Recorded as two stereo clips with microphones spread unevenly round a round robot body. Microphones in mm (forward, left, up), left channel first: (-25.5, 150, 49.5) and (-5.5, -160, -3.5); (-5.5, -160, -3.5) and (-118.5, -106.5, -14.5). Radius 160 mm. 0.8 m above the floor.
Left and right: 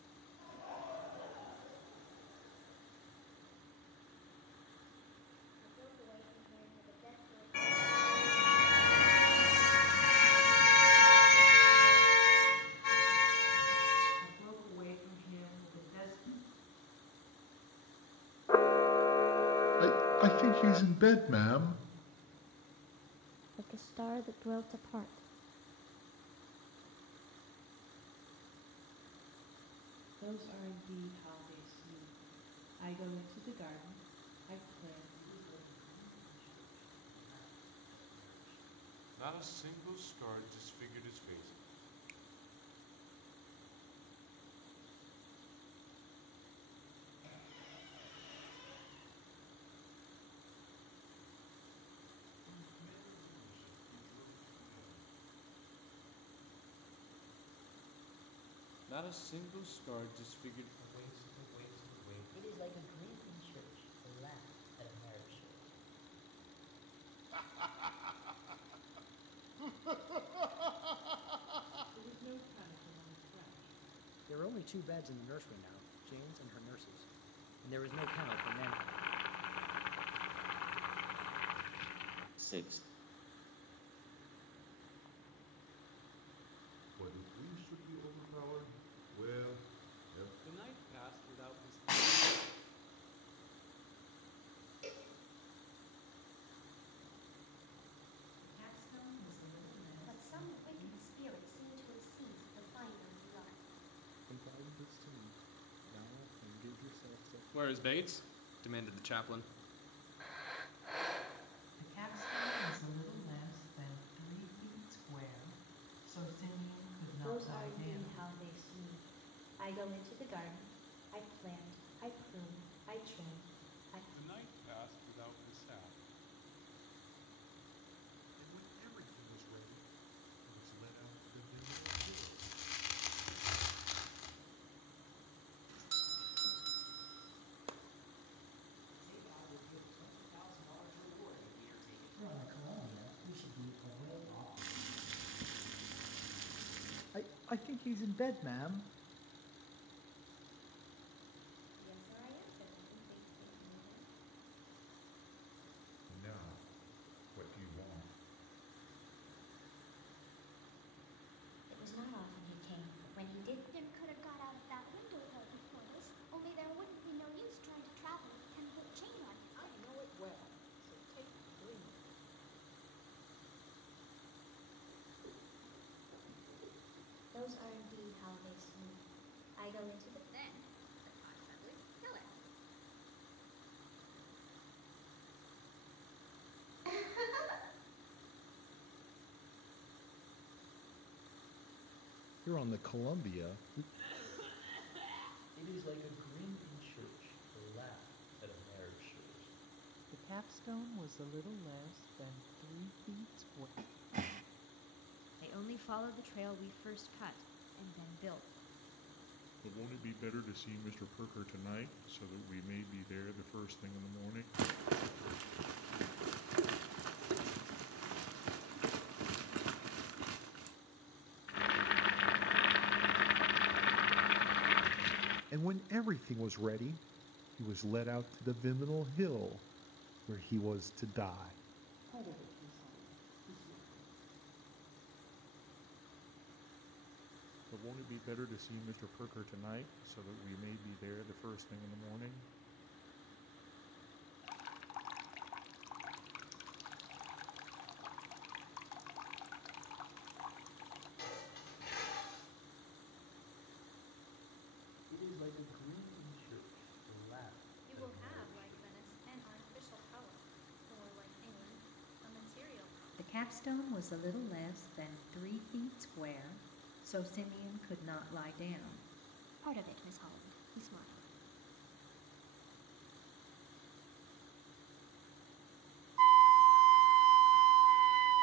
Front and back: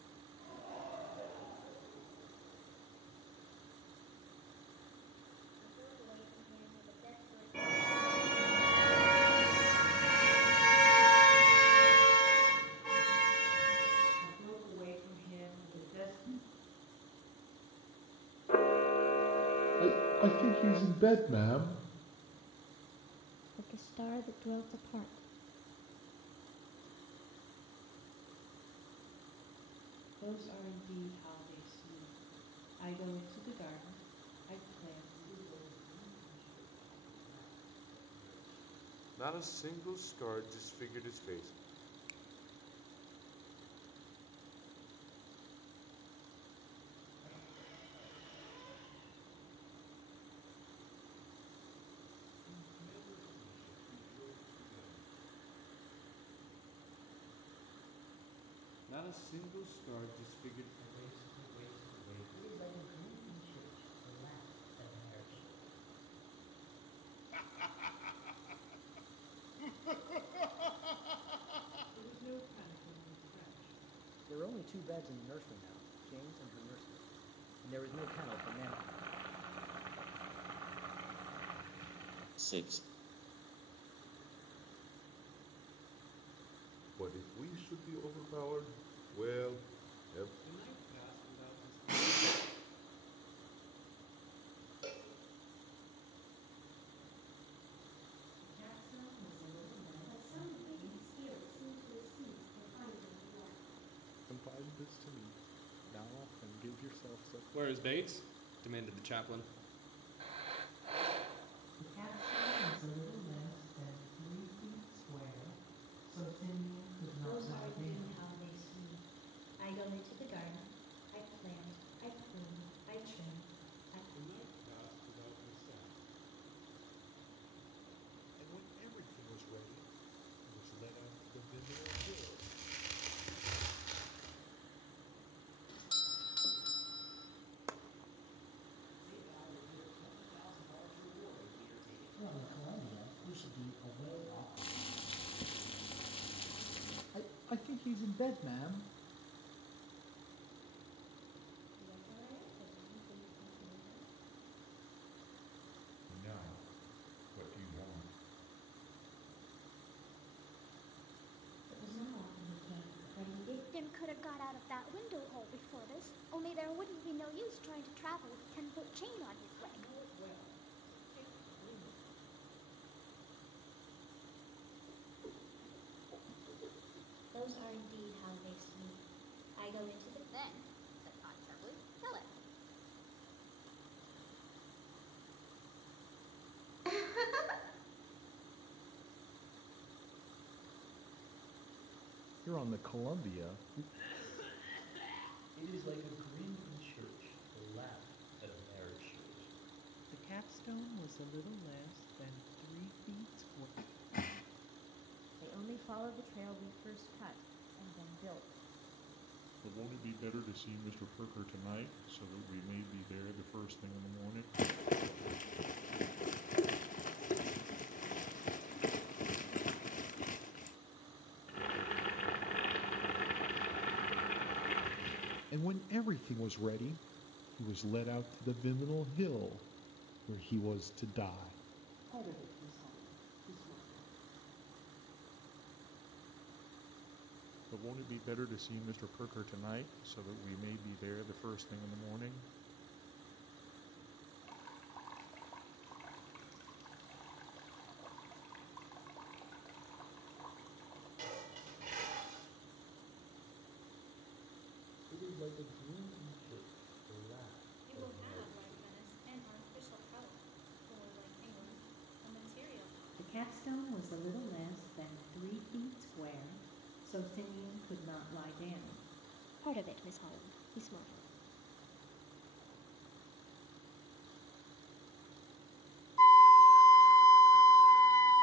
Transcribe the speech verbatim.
I think he's in bed, ma'am. Like a star that dwelt apart. Those are indeed how they sleep. I go into the garden, I plant. Not a single scar disfigured his face. Not a single scar disfigured his face. It is like a dream in church, the last of marriage There was no panic among the French. There are only two beds in the nursery now, Jane's and her nurse's. And there is no kennel for men. Six. But if we should be overpowered, well, yep. The night passed without incident. Jackstone was a nobleman, but some wicked spirit seemed to have seized the finder of blood. Confide this to me, now, and give yourself so... Where is Bates? Demanded the chaplain. The capstone was a little less than three feet square, so Simeon could not Those are indeed how they sleep. I go into the garden, I plant, I prune, I trim, I... The night passed without mishap. And when everything was ready, he was led out to the Vimeo Hill. Sabine will give a twenty thousand dollars reward if we are taken. Well, in the Columbia, we should be away off the I, I think he's in bed, ma'am. Yes, sir, I am, gentlemen. Please continue. Now, what do you want? It was not often he came, but when he did... Jim could have got out of that window hole before this, only there wouldn't be no use trying to travel with a ten-foot chain on his leg. I know it well, so take my leave. Those are indeed how they sleep. I go into the... Then, said Todd sharply, kill it. You're on the Columbia. It is like a grin in church, the laugh at a marriage service. The capstone was a little less than three feet square. They only followed the trail we first cut, and then built. But won't it be better to see Mister Parker tonight, so that we may be there the first thing in the morning? And when everything was ready, he was led out to the Viminal Hill, where he was to die. Part of it was home, this morning. But won't it be better to see Mister Parker tonight, so that we may be there the first thing in the morning? It is like a grin in church, the laugh. You will have, like Venice, an artificial power, or, like England, a material power. The capstone was a little less than three feet square, so Simeon could not lie down. Part of it, Miss Holland. He smiled.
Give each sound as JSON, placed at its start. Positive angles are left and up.
{"t": 0.4, "sound": "laughter", "azimuth_deg": 125, "distance_m": 7.5}
{"t": 5.6, "sound": "a woman speaking", "azimuth_deg": 180, "distance_m": 4.0}
{"t": 7.5, "sound": "a car horn", "azimuth_deg": 65, "distance_m": 7.5}
{"t": 14.2, "sound": "a woman speaking", "azimuth_deg": 140, "distance_m": 8.0}
{"t": 16.3, "sound": "a giggle", "azimuth_deg": 110, "distance_m": 8.5}
{"t": 18.5, "sound": "a camera shutter", "azimuth_deg": 10, "distance_m": 1.1}
{"t": 19.8, "sound": "a man speaking", "azimuth_deg": 40, "distance_m": 1.4}
{"t": 23.6, "sound": "a woman speaking", "azimuth_deg": -15, "distance_m": 0.7}
{"t": 30.2, "sound": "a woman speaking", "azimuth_deg": -30, "distance_m": 2.0}
{"t": 35.2, "sound": "a man speaking", "azimuth_deg": 105, "distance_m": 7.5}
{"t": 39.2, "sound": "a man speaking", "azimuth_deg": -90, "distance_m": 2.0}
{"t": 42.1, "sound": "a finger snap", "azimuth_deg": -150, "distance_m": 0.6}
{"t": 47.2, "sound": "a squeak", "azimuth_deg": 80, "distance_m": 9.5}
{"t": 52.5, "sound": "a man speaking", "azimuth_deg": 95, "distance_m": 7.5}
{"t": 58.9, "sound": "a man speaking", "azimuth_deg": 20, "distance_m": 1.5}
{"t": 60.8, "sound": "a man speaking", "azimuth_deg": 120, "distance_m": 4.0}
{"t": 62.3, "sound": "a man speaking", "azimuth_deg": 20, "distance_m": 3.5}
{"t": 67.3, "sound": "laughter", "azimuth_deg": -15, "distance_m": 1.8}
{"t": 72.0, "sound": "a woman speaking", "azimuth_deg": -15, "distance_m": 3.0}
{"t": 74.3, "sound": "a man speaking", "azimuth_deg": 70, "distance_m": 0.9}
{"t": 77.8, "sound": "boiling", "azimuth_deg": 85, "distance_m": 0.8}
{"t": 82.4, "sound": "a man speaking", "azimuth_deg": -170, "distance_m": 1.3}
{"t": 87.0, "sound": "a man speaking", "azimuth_deg": -125, "distance_m": 2.0}
{"t": 90.4, "sound": "a man speaking", "azimuth_deg": 0, "distance_m": 2.5}
{"t": 91.9, "sound": "a drill", "azimuth_deg": 105, "distance_m": 7.0}
{"t": 94.8, "sound": "a cowbell", "azimuth_deg": -155, "distance_m": 5.0}
{"t": 98.4, "sound": "a woman speaking", "azimuth_deg": 110, "distance_m": 9.5}
{"t": 100.1, "sound": "a woman speaking", "azimuth_deg": 110, "distance_m": 5.0}
{"t": 104.3, "sound": "a man speaking", "azimuth_deg": -105, "distance_m": 1.3}
{"t": 107.5, "sound": "a man speaking", "azimuth_deg": 140, "distance_m": 1.3}
{"t": 110.2, "sound": "breathing", "azimuth_deg": -170, "distance_m": 0.8}
{"t": 111.8, "sound": "a woman speaking", "azimuth_deg": 70, "distance_m": 6.5}
{"t": 117.2, "sound": "a woman speaking", "azimuth_deg": -5, "distance_m": 3.5}
{"t": 124.1, "sound": "a man speaking", "azimuth_deg": 95, "distance_m": 2.0}
{"t": 128.4, "sound": "a man speaking", "azimuth_deg": -45, "distance_m": 2.5}
{"t": 131.6, "sound": "a crack", "azimuth_deg": 125, "distance_m": 2.5}
{"t": 135.7, "sound": "a doorbell", "azimuth_deg": -75, "distance_m": 2.0}
{"t": 137.7, "sound": "chopping", "azimuth_deg": -145, "distance_m": 1.4}
{"t": 139.0, "sound": "a man speaking", "azimuth_deg": 125, "distance_m": 7.5}
{"t": 142.2, "sound": "a man speaking", "azimuth_deg": -40, "distance_m": 6.0}
{"t": 144.6, "sound": "boiling", "azimuth_deg": -60, "distance_m": 1.7}
{"t": 147.1, "sound": "a man speaking", "azimuth_deg": 0, "distance_m": 1.2}
{"t": 151.8, "sound": "a woman speaking", "azimuth_deg": 85, "distance_m": 3.0}
{"t": 156.1, "sound": "a man speaking", "azimuth_deg": 150, "distance_m": 3.0}
{"t": 161.7, "sound": "a woman speaking", "azimuth_deg": 85, "distance_m": 4.0}
{"t": 163.7, "sound": "a woman speaking", "azimuth_deg": -110, "distance_m": 2.0}
{"t": 169.6, "sound": "a woman speaking", "azimuth_deg": 15, "distance_m": 3.0}
{"t": 174.9, "sound": "a whoosh", "azimuth_deg": -145, "distance_m": 7.5}
{"t": 177.3, "sound": "a woman speaking", "azimuth_deg": -165, "distance_m": 4.5}
{"t": 180.3, "sound": "a woman speaking", "azimuth_deg": -150, "distance_m": 2.5}
{"t": 186.8, "sound": "a giggle", "azimuth_deg": -120, "distance_m": 4.5}
{"t": 192.5, "sound": "a man speaking", "azimuth_deg": 125, "distance_m": 0.6}
{"t": 193.9, "sound": "a cough", "azimuth_deg": -15, "distance_m": 2.5}
{"t": 195.6, "sound": "a man speaking", "azimuth_deg": 160, "distance_m": 4.0}
{"t": 200.1, "sound": "a woman speaking", "azimuth_deg": -15, "distance_m": 0.7}
{"t": 203.8, "sound": "a cupboard door", "azimuth_deg": -15, "distance_m": 0.5}
{"t": 205.4, "sound": "a woman speaking", "azimuth_deg": 110, "distance_m": 1.0}
{"t": 209.6, "sound": "a man speaking", "azimuth_deg": 150, "distance_m": 1.3}
{"t": 214.5, "sound": "a rattle", "azimuth_deg": -35, "distance_m": 0.8}
{"t": 221.5, "sound": "boiling", "azimuth_deg": 35, "distance_m": 0.7}
{"t": 225.5, "sound": "a man speaking", "azimuth_deg": -20, "distance_m": 0.5}
{"t": 232.1, "sound": "a woman speaking", "azimuth_deg": -155, "distance_m": 2.5}
{"t": 237.7, "sound": "a man speaking", "azimuth_deg": -155, "distance_m": 0.8}
{"t": 244.4, "sound": "dripping", "azimuth_deg": 55, "distance_m": 0.9}
{"t": 251.2, "sound": "dishes clattering", "azimuth_deg": 155, "distance_m": 2.0}
{"t": 255.1, "sound": "a man speaking", "azimuth_deg": 75, "distance_m": 1.9}
{"t": 257.9, "sound": "a woman speaking", "azimuth_deg": -175, "distance_m": 3.5}
{"t": 263.2, "sound": "a woman speaking", "azimuth_deg": 30, "distance_m": 1.9}
{"t": 269.6, "sound": "a woman speaking", "azimuth_deg": -60, "distance_m": 1.2}
{"t": 276.2, "sound": "a flute", "azimuth_deg": -80, "distance_m": 0.6}